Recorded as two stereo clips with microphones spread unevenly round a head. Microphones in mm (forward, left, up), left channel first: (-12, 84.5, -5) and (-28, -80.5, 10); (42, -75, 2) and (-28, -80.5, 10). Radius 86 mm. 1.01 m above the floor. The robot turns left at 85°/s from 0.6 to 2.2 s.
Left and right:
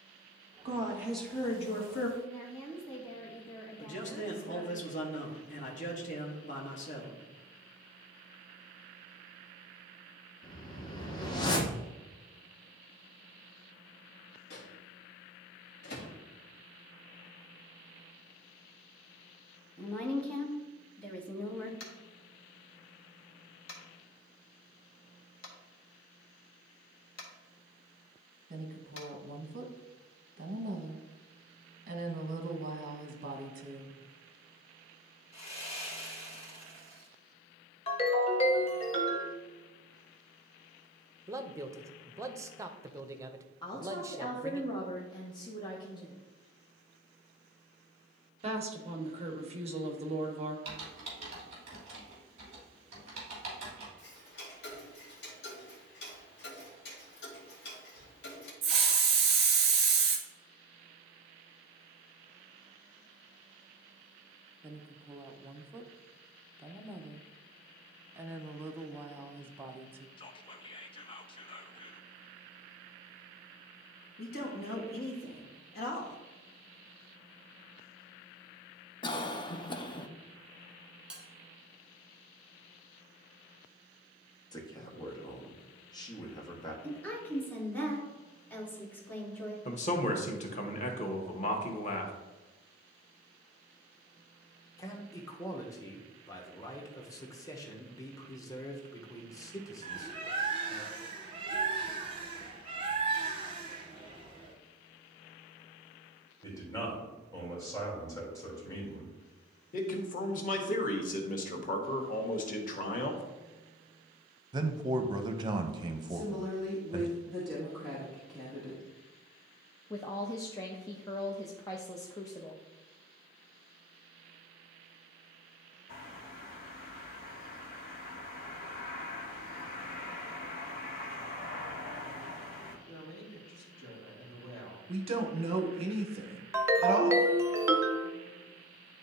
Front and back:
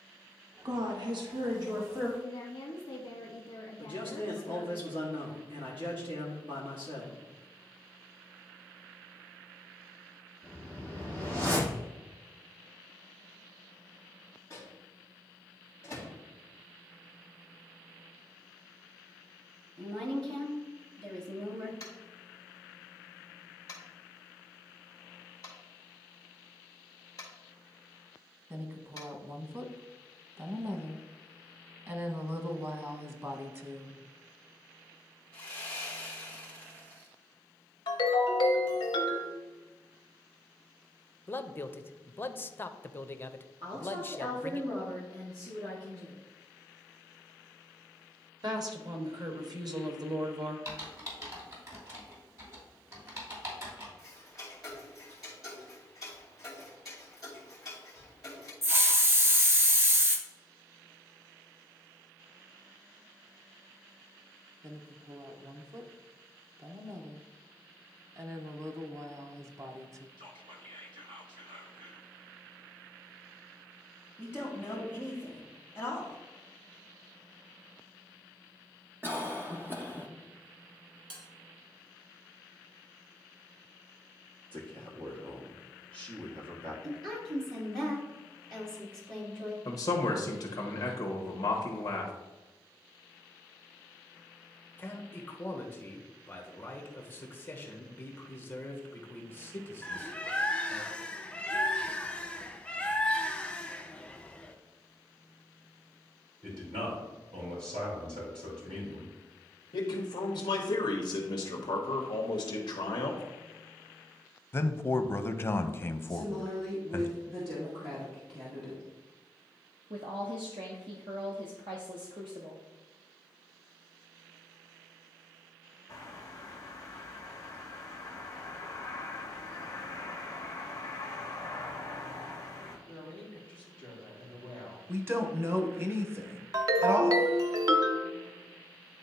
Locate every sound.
0.7 s a woman speaking: 145° right, 1.5 m; by 2.1 s 90° left, 1.5 m
2.2 s a woman speaking: 10° left, 0.9 m
3.8 s a man speaking: 130° left, 1.4 m
10.4 s a whoosh: 135° left, 0.9 m
14.5 s a microwave: 105° left, 1.9 m
19.8 s a woman speaking: 165° left, 1.8 m
21.8 s tapping: 80° left, 1.5 m
28.5 s a woman speaking: 125° right, 1.3 m
35.3 s sawing: 135° left, 2.5 m
37.9 s a ringtone: 25° left, 0.9 m
41.3 s a man speaking: 25° right, 0.5 m
43.6 s a woman speaking: 140° left, 0.9 m
48.4 s a woman speaking: 150° right, 1.3 m
50.6 s typing on a keyboard: 145° right, 2.5 m
54.0 s ticking: 100° left, 2 m
58.6 s a hiss: 125° right, 1.6 m
64.6 s a woman speaking: 170° right, 0.7 m
70.2 s whispering: 145° left, 0.8 m
74.2 s a man speaking: 110° left, 1.9 m
79.0 s a cough: 125° left, 0.6 m
81.1 s a bell: straight behind, 1.2 m
84.5 s a man speaking: 150° left, 1.4 m
86.8 s a woman speaking: 165° left, 3 m
89.7 s a man speaking: 40° left, 1.1 m
94.8 s a man speaking: 35° left, 0.8 m
99.8 s a bird: 50° right, 0.8 m
106.4 s a man speaking: 155° left, 3 m
109.7 s a man speaking: 40° left, 1.1 m
114.5 s a man speaking: 30° right, 0.6 m
116.1 s a woman speaking: 175° left, 1.8 m
119.9 s a woman speaking: 155° left, 0.6 m
125.9 s a bird: 60° left, 0.9 m
132.9 s a man speaking: 150° left, 2.5 m
134.9 s a man speaking: 135° right, 0.9 m
136.5 s a ringtone: 165° right, 0.5 m